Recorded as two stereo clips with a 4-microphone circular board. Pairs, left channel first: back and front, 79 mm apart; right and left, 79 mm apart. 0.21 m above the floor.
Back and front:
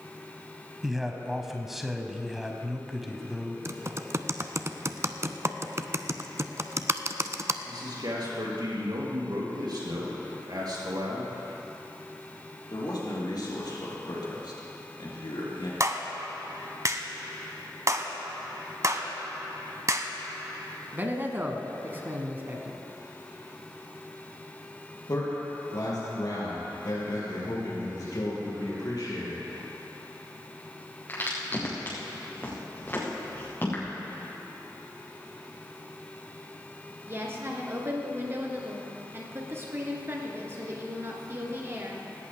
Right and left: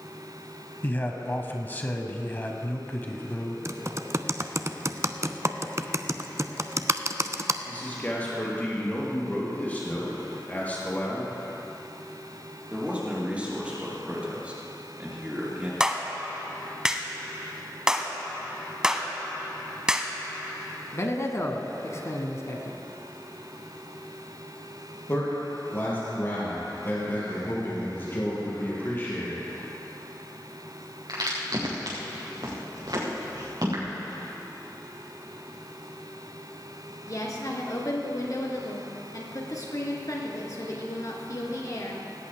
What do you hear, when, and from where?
0.8 s a man speaking: 80° right, 1.3 m
3.6 s typing on a keyboard: 50° left, 0.6 m
7.7 s a man speaking: 20° right, 4 m
12.7 s a man speaking: 165° left, 4.5 m
15.8 s a clap: 15° left, 1.0 m
20.9 s a man speaking: 55° right, 1.5 m
25.1 s a man speaking: 150° right, 4.5 m
31.1 s a crack: 120° left, 4 m
37.1 s a woman speaking: 55° right, 2.5 m